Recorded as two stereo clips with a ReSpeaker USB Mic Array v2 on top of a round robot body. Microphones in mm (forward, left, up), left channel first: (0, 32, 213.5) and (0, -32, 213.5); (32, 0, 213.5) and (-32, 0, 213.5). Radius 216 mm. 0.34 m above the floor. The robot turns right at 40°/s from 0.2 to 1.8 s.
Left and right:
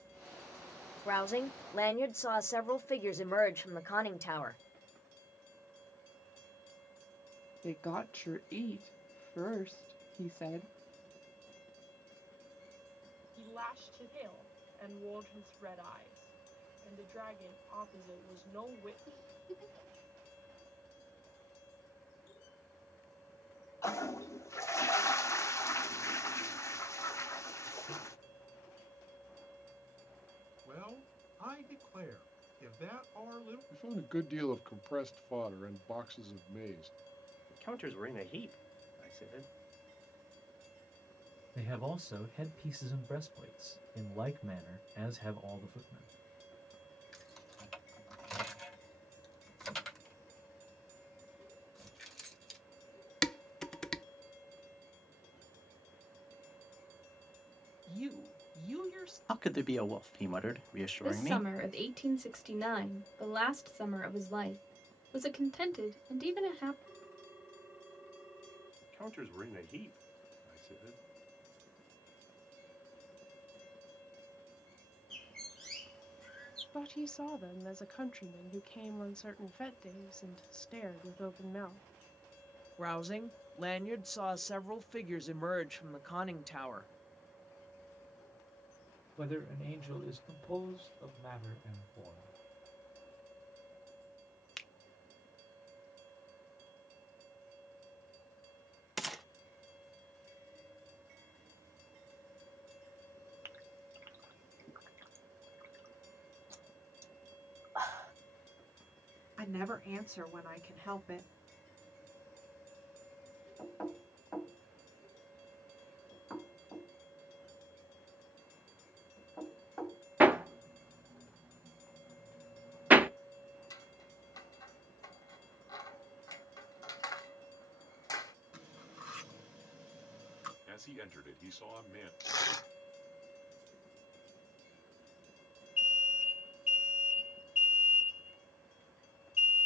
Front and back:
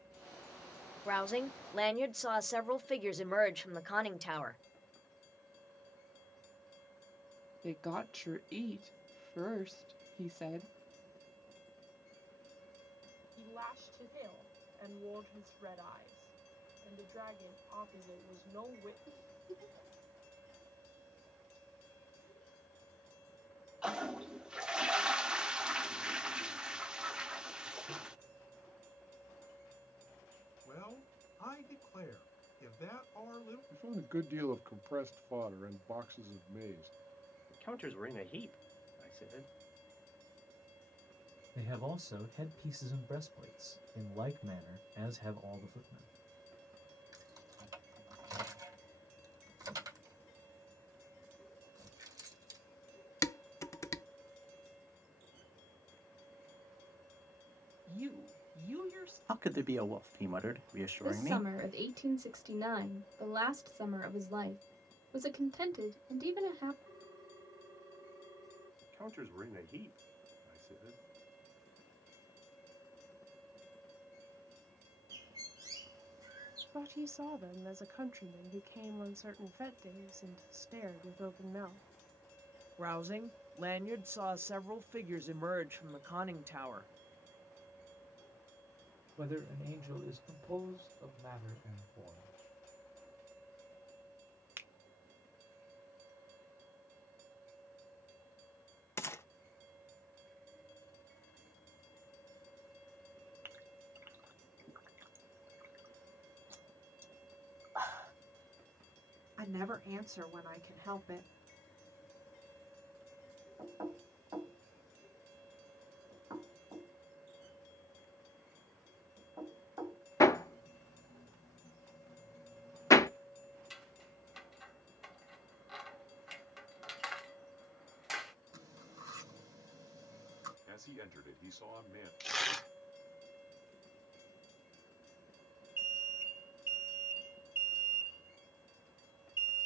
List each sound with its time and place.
1.1 s a woman speaking: 55° left, 1.1 m; by 4.6 s 85° left, 1.1 m
7.6 s a woman speaking: 85° left, 1.0 m
13.4 s a woman speaking: 160° right, 2.5 m
19.1 s a giggle: 175° left, 2.5 m
23.8 s a toilet flushing: 105° left, 0.8 m
30.6 s a man speaking: 30° right, 1.8 m
33.7 s a man speaking: 170° left, 1.0 m
37.5 s a man speaking: 40° left, 1.4 m
41.5 s a man speaking: 165° right, 2.5 m
47.1 s keys jangling: 175° left, 2.0 m
53.2 s dishes clattering: 10° left, 0.8 m
57.9 s a woman speaking: 160° right, 1.1 m
59.3 s a man speaking: 170° left, 1.1 m
61.0 s a woman speaking: 175° right, 2.5 m
66.9 s a ringtone: 155° right, 2 m
68.8 s a man speaking: 165° right, 1.7 m
75.1 s a bird: 175° left, 3 m
76.7 s a woman speaking: 160° left, 1.0 m
82.8 s a woman speaking: 175° left, 0.9 m
89.2 s a man speaking: straight behind, 2.5 m
94.6 s a finger snap: 170° left, 1.1 m
99.0 s a gunshot: straight ahead, 0.8 m
103.5 s a gasp: 135° right, 1.5 m
109.4 s a woman speaking: 150° right, 2.5 m
113.6 s knocking: 170° left, 2 m
120.2 s hammering: 25° right, 0.9 m
123.7 s scissors: 95° left, 0.9 m
128.5 s cutlery clinking: 165° right, 2.5 m
130.7 s a man speaking: 170° right, 3 m
132.2 s tearing paper: 85° left, 0.8 m
135.8 s an alarm: 155° right, 2.5 m